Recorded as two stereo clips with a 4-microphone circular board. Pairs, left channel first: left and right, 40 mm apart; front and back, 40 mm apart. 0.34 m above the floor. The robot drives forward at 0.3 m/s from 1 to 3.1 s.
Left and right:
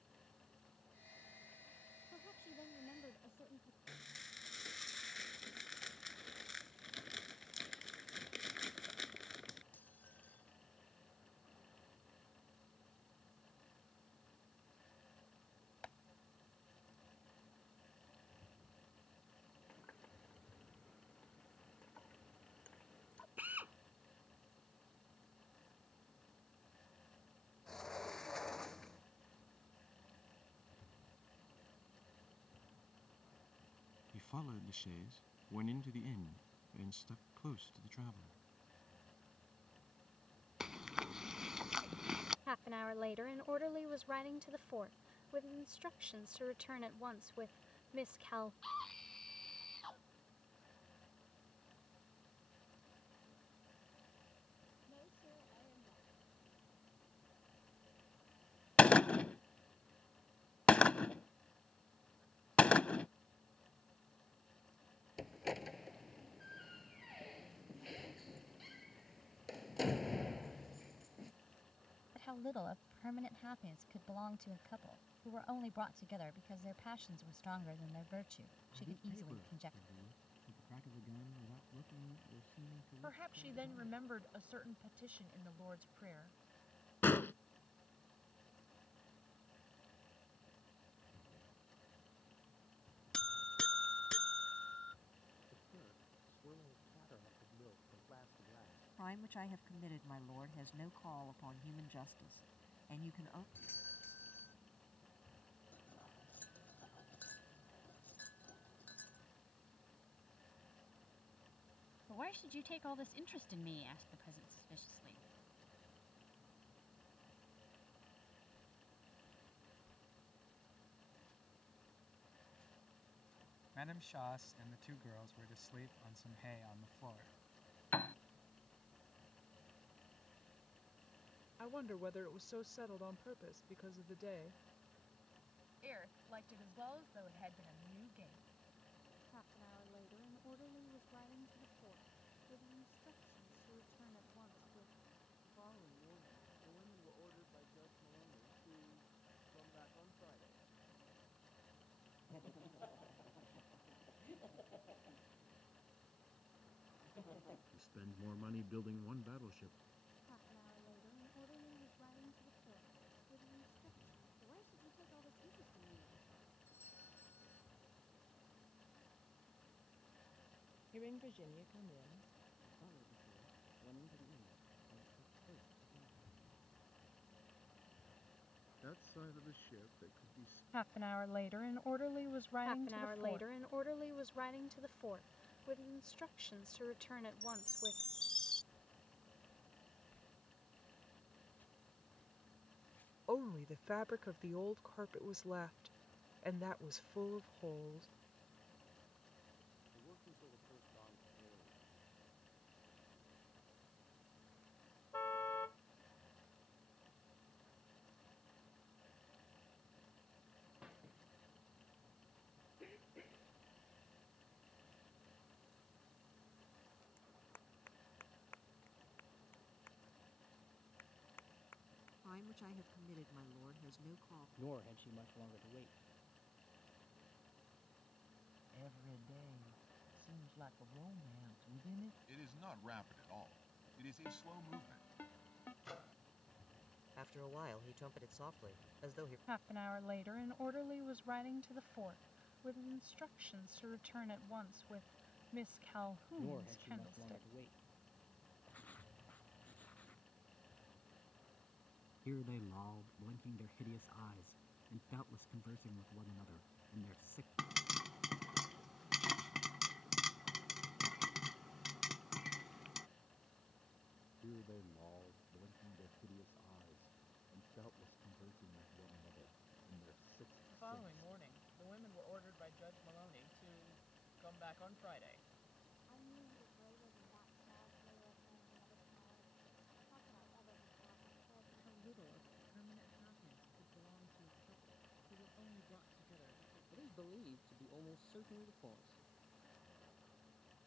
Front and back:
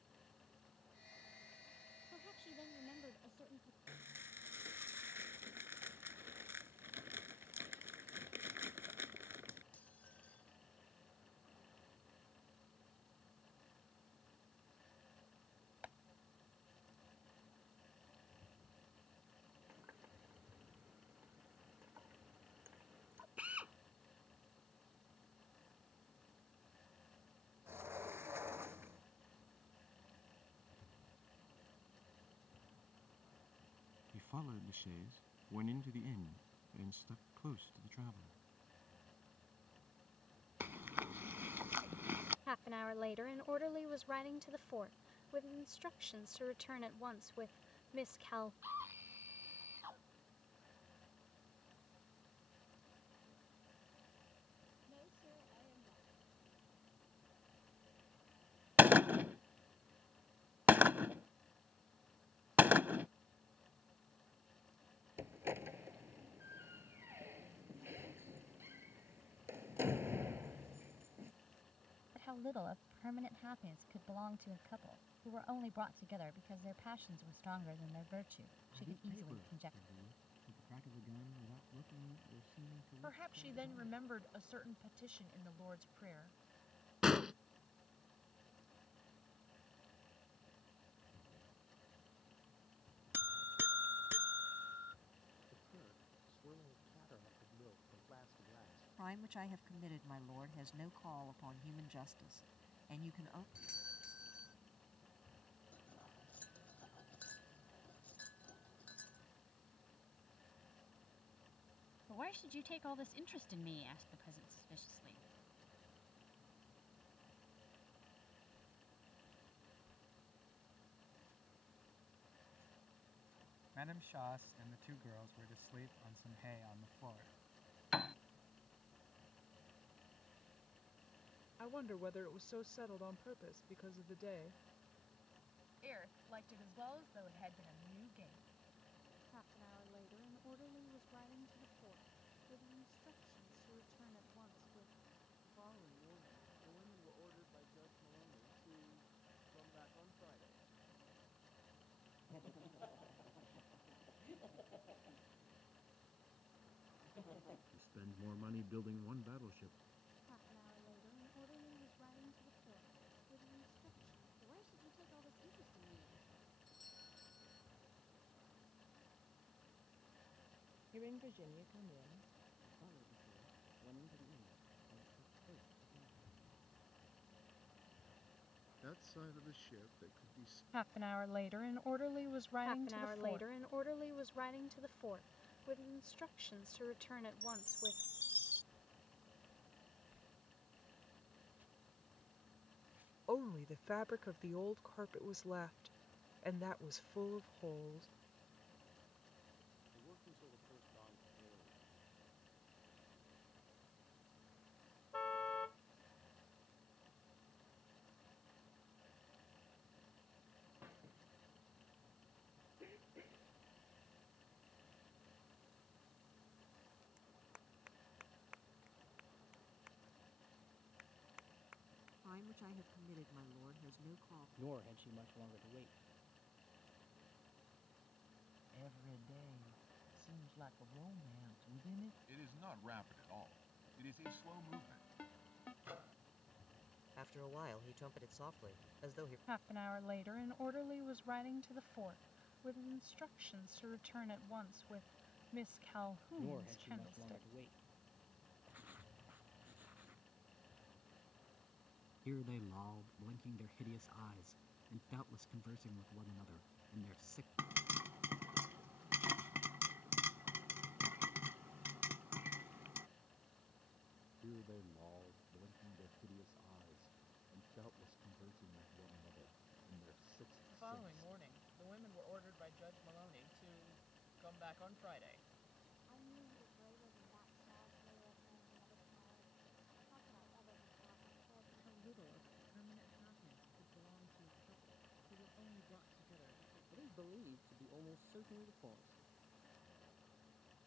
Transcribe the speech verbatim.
Perhaps she then remembered a certain He followed the chaise, went into the inn, and stuck close to the traveler. Half an hour later, an orderly was riding to the fort, with instructions to return at once with Miss Cal... No, sir, I am not. How little of permanent happiness could belong to a couple who were only brought together because their passions were stronger than their virtue, she could easily conjecture. With the crack of a gun, without looking or seeming to Perhaps she then remembered a certain petition in the Lord's Prayer. The crime which I have committed, my lord, has no call upon human justice, and you can only... But why should you take all this interest in me? Asked the peasant suspiciously. Madame Schoss and the two girls were to sleep on some hay on the floor. I wonder whether it was so settled on purpose because of the day. Eric liked it as well as though it had been a new game. Half an hour later, an orderly was riding to the fort, with instructions to return at once with... The following morning, the women were ordered by Judge Maloney to come back on Friday. To spend more money building one battleship. Half an hour later, an orderly was riding to the fort with instructions. Why should you take all this interest in me? Hearing Virginia come in, he followed the chaise, went into the inn, and stuck close to the traveler. Outside of the ship, that could be. Half an hour later, an orderly was riding to the fort. Half an hour later, an orderly was riding to the fort with instructions to return at once with. Only the fabric of the old carpet was left, and that was full of holes. It worked until the first dawn failed. The crime which I have committed, my lord, has no call. Nor had she much longer to wait. Every day seems like a romance within it. It is not rapid at all. It is a slow movement. After a while, he trumpeted softly, as though he... Half an hour later, an orderly was riding to the fort, with instructions to return at once with Miss Calhoun's Nor had she candlestick. Much longer to wait. Here they lolled, blinking their hideous eyes, and doubtless conversing with one another in their sick... Here they lolled, blinking their hideous eyes, and doubtless conversing with one another in their sixth sense. The following morning, the women were ordered by Judge Maloney to come back on Friday. I knew you were braver than that, Schoss, later again another time. How could I ever have thought you cared for How little of permanent happiness could belong to a couple who were only brought together because... It is believed to be almost certainly the cause.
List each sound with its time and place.
2.1 s a woman speaking: 85° left
3.9 s dishes clattering: 175° left
9.7 s dishes clattering: 50° left
15.8 s tapping: 145° left
19.7 s a running tap: 145° left
23.4 s a drill: 130° right
27.7 s a sliding door: 170° left
34.1 s a man speaking: 160° left
40.6 s chewing: 165° right
42.5 s a woman speaking: 120° right
48.6 s a scream: 170° left
54.9 s a woman speaking: 120° left
58.8 s a gunshot: 140° left
65.2 s a door slam: straight behind
72.2 s a woman speaking: 155° left
78.7 s a man speaking: 125° left
83.0 s a woman speaking: 130° right
87.0 s an explosion: 105° left
93.1 s a buzzer: 160° left
95.5 s a man speaking: 65° left
99.0 s a woman speaking: 115° left
103.5 s a doorbell: 115° left
105.7 s cutlery clinking: 50° left
112.1 s a woman speaking: 45° left
118.5 s footsteps: 155° left
123.8 s a man speaking: 175° left
127.9 s a piano: 100° left
131.6 s a woman speaking: straight ahead
135.8 s a woman speaking: 135° right
139.3 s a woman speaking: 75° left
145.4 s a woman speaking: 80° left
152.3 s laughter: 50° left
157.7 s a man speaking: 170° right
160.3 s a woman speaking: 70° left
164.4 s a woman speaking: 115° left
166.7 s a doorbell: 85° left
170.9 s a woman speaking: 155° left
172.6 s a man speaking: 120° left
178.8 s a man speaking: 85° left
180.7 s a woman speaking: 95° left
182.7 s a woman speaking: 40° left
187.4 s a chime: 160° left
188.7 s footsteps: 130° left
193.3 s a woman speaking: 115° right
199.9 s a man speaking: 75° left
205.1 s a car horn: 60° left
210.8 s a squeak: 160° right
212.8 s a cough: straight behind
217.2 s a clap: 110° left
222.2 s a woman speaking: 175° right
224.6 s a man speaking: 130° left
228.7 s a woman speaking: 125° right
232.3 s a man speaking: 155° right
234.2 s a ringtone: 55° left
235.8 s a microwave: 170° left
237.2 s a man speaking: 115° right
239.5 s a woman speaking: 135° right
246.4 s a man speaking: 95° left
248.7 s writing: 135° left
252.2 s a man speaking: 75° left
257.6 s a pop: 170° right
264.4 s a man speaking: 115° left
270.7 s a woman speaking: 120° left
276.1 s a woman speaking: 95° left
281.7 s a woman speaking: 45° left
286.9 s a man speaking: 160° left